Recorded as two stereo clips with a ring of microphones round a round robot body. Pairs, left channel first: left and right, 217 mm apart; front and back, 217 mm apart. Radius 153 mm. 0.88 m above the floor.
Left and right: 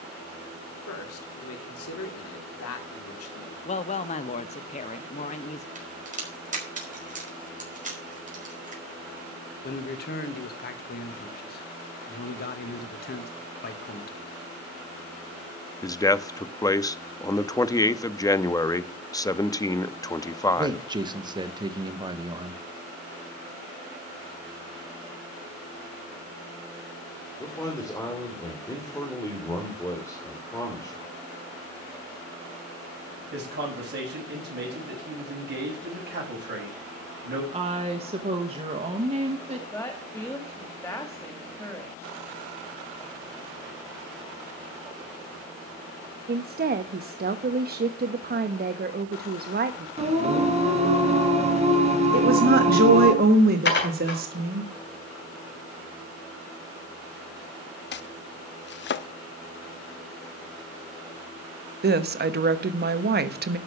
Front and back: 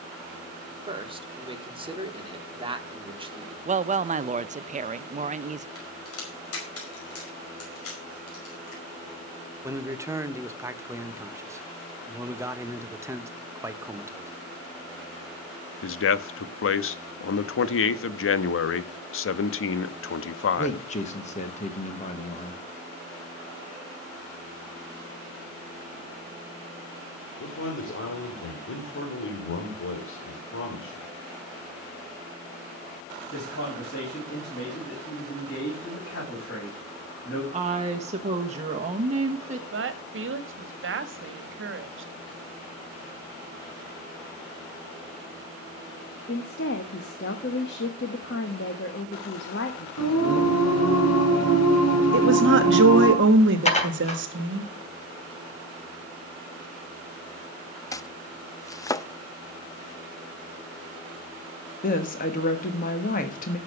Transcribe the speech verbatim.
First, we considered in it that in which the... Well, well, my lord, said Parry, more uneasy. When we returned, he was practically unconscious. And when we got him into the tent, quite comatose. His death took place on the twenty-eighth of January, seventeen twenty-five. Wait, Jason said, taking him by the arm. You'll find this island an infernally run place, I promise you. This conversation intimated that he was engaged in the cattle trade. No, I suppose your own name fit that? Felix was vastly encouraged. Instead, he stealthily shifted the pine beggar over to his right. It was not joy only that possessed me. This I directed my wife to make.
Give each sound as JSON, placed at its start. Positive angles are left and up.
{"t": 0.9, "sound": "a man speaking", "azimuth_deg": 115, "distance_m": 2.0}
{"t": 3.6, "sound": "a woman speaking", "azimuth_deg": 140, "distance_m": 0.6}
{"t": 5.8, "sound": "a crack", "azimuth_deg": -40, "distance_m": 5.0}
{"t": 9.6, "sound": "a man speaking", "azimuth_deg": 110, "distance_m": 1.2}
{"t": 15.8, "sound": "a man speaking", "azimuth_deg": 15, "distance_m": 1.0}
{"t": 20.6, "sound": "a man speaking", "azimuth_deg": -35, "distance_m": 1.1}
{"t": 27.4, "sound": "a man speaking", "azimuth_deg": 15, "distance_m": 3.0}
{"t": 33.3, "sound": "a man speaking", "azimuth_deg": -55, "distance_m": 6.5}
{"t": 37.5, "sound": "a woman speaking", "azimuth_deg": -140, "distance_m": 1.1}
{"t": 39.7, "sound": "a woman speaking", "azimuth_deg": 170, "distance_m": 1.7}
{"t": 46.3, "sound": "a woman speaking", "azimuth_deg": -50, "distance_m": 0.9}
{"t": 50.0, "sound": "singing", "azimuth_deg": -30, "distance_m": 3.5}
{"t": 52.1, "sound": "a woman speaking", "azimuth_deg": -145, "distance_m": 1.3}
{"t": 53.6, "sound": "dishes clattering", "azimuth_deg": 55, "distance_m": 3.5}
{"t": 57.9, "sound": "chopping", "azimuth_deg": 75, "distance_m": 0.7}
{"t": 61.8, "sound": "a woman speaking", "azimuth_deg": -55, "distance_m": 1.1}